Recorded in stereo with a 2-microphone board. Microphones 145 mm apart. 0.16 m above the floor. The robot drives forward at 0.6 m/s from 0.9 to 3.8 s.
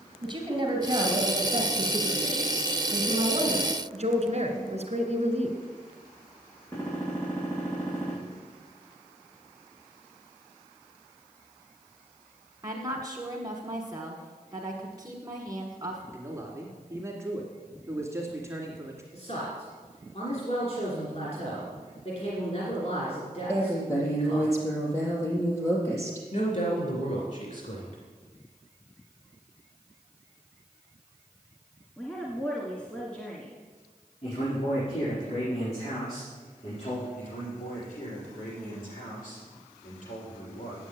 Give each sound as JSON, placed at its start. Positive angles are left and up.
{"t": 0.2, "sound": "a woman speaking", "side_deg": -30, "distance_m": 2.5}
{"t": 6.7, "sound": "a gunshot", "side_deg": 20, "distance_m": 5.5}
{"t": 12.6, "sound": "a woman speaking", "side_deg": -25, "distance_m": 1.3}
{"t": 16.1, "sound": "a man speaking", "side_deg": -20, "distance_m": 2.0}
{"t": 19.1, "sound": "a man speaking", "side_deg": 45, "distance_m": 3.0}
{"t": 23.5, "sound": "a woman speaking", "side_deg": 20, "distance_m": 4.0}
{"t": 26.3, "sound": "a woman speaking", "side_deg": 55, "distance_m": 2.5}
{"t": 32.0, "sound": "a woman speaking", "side_deg": 5, "distance_m": 1.5}
{"t": 34.2, "sound": "a man speaking", "side_deg": 45, "distance_m": 5.0}
{"t": 37.1, "sound": "a man speaking", "side_deg": 65, "distance_m": 6.0}